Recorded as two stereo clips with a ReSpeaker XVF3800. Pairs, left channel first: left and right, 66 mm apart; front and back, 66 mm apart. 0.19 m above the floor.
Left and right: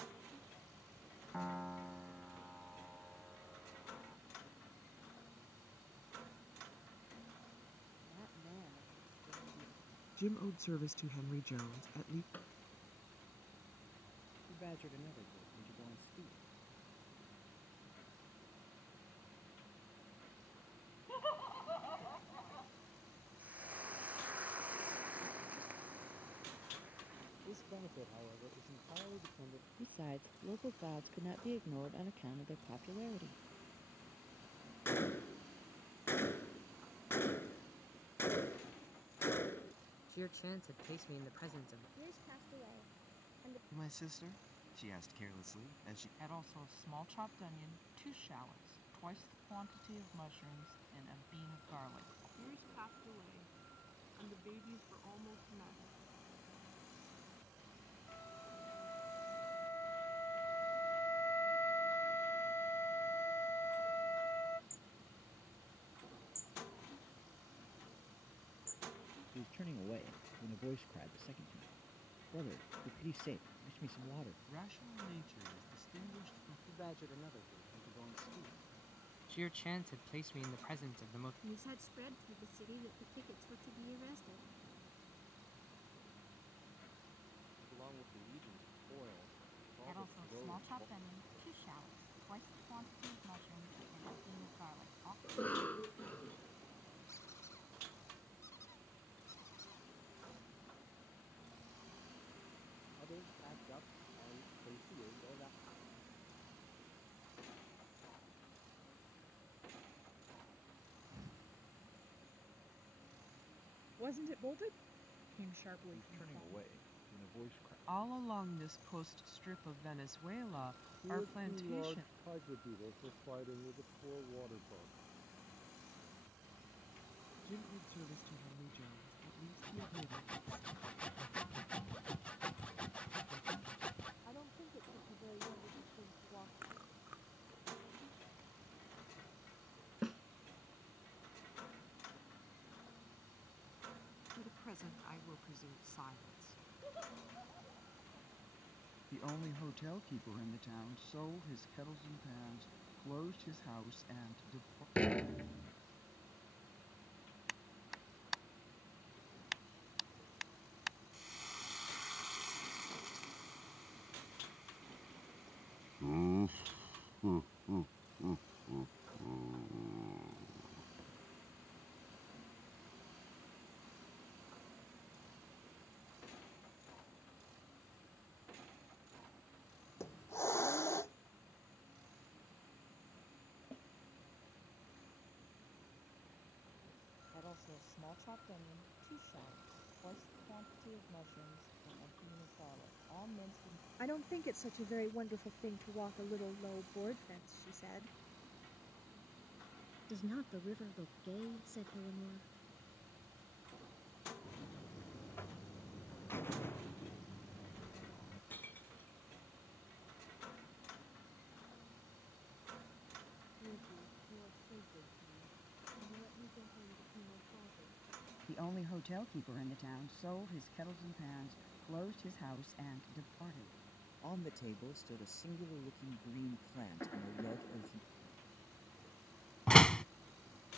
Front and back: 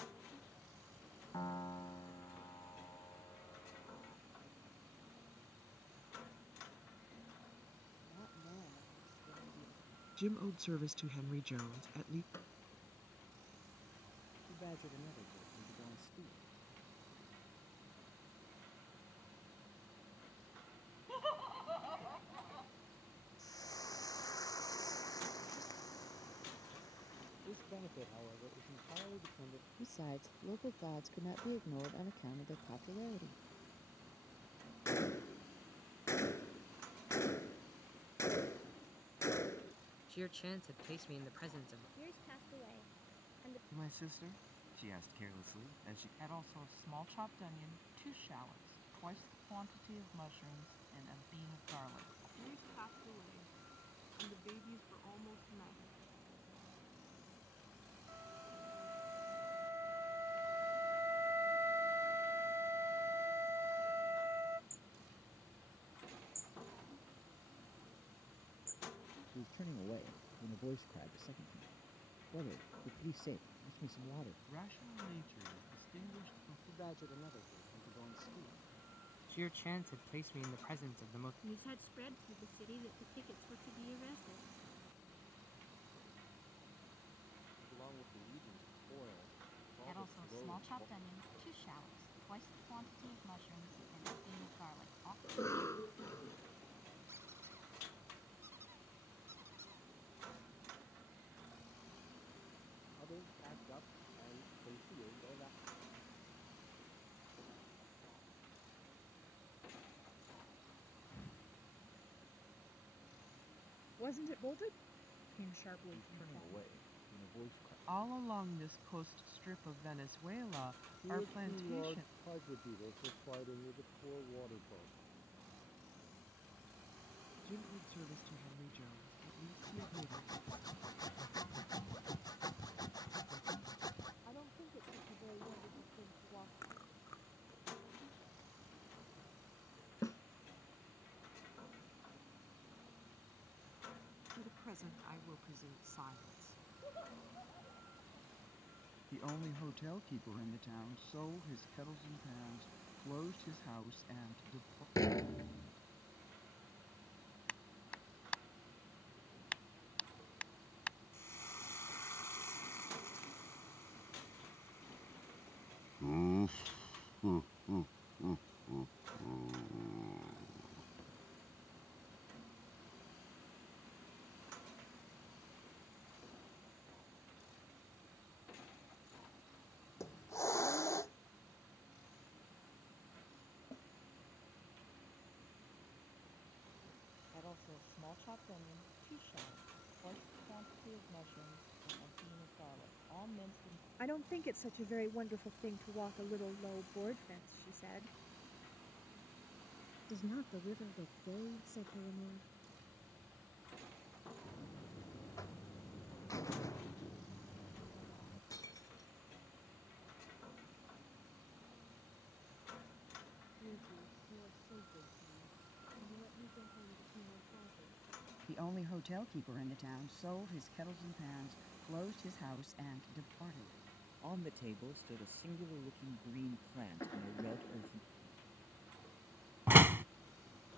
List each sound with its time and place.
1.3 s a piano: 5° right
8.0 s a woman speaking: 20° right
10.2 s a woman speaking: 100° left
12.3 s a microwave: 35° left
14.5 s a man speaking: 30° left
21.1 s laughter: 100° left
23.4 s frying: 25° right
27.4 s a man speaking: 65° right
29.8 s a woman speaking: 25° right
34.9 s a gunshot: 40° left
40.1 s a man speaking: 85° left
42.0 s a woman speaking: 65° right
43.7 s a man speaking: 165° left
46.2 s a woman speaking: 140° right
52.4 s a woman speaking: 45° right
58.1 s a flute: 135° left
64.7 s hammering: 45° left
69.3 s a man speaking: 15° left
74.5 s a man speaking: 20° right
76.7 s a man speaking: 15° left
79.3 s a man speaking: 25° left
81.4 s a woman speaking: 55° right
87.6 s a man speaking: 40° right
89.9 s a woman speaking: 65° right
95.2 s a cough: 30° left
97.1 s a squeak: 130° left
103.0 s a man speaking: 50° left
111.0 s a thud: 55° right
114.0 s a woman speaking: 45° right
115.9 s a man speaking: 20° left
117.9 s a woman speaking: 160° right
121.0 s a man speaking: 25° right
127.5 s a woman speaking: 50° left
129.6 s sawing: 20° left
134.2 s a woman speaking: 30° left
136.6 s chewing: 35° right
140.0 s a snare drum: 10° right
144.4 s a woman speaking: 160° left
146.8 s laughter: 10° left
149.1 s a woman speaking: 35° left
155.0 s dishes clattering: 20° left
157.5 s a clap: 10° right
161.1 s frying: 5° right
166.0 s laughter: 60° right
171.0 s a thud: 40° right
180.0 s a hiss: 45° left
183.7 s a snare drum: 20° left
187.3 s a woman speaking: 55° left
194.0 s a woman speaking: 55° left
200.1 s a woman speaking: 5° left
204.4 s a buzzer: 35° left
208.5 s breaking glass: 30° left
213.6 s a woman speaking: 35° left
218.5 s a woman speaking: 110° left
224.2 s a man speaking: 120° left
227.0 s a cough: 40° left
229.7 s a door slam: 155° left